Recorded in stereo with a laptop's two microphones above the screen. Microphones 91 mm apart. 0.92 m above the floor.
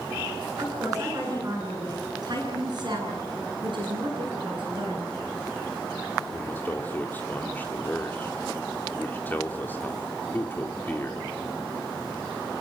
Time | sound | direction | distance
0.6 | a woman speaking | 35° right (ahead or behind) | 9.5 m
6.3 | a man speaking | 20° left (ahead or behind) | 2.5 m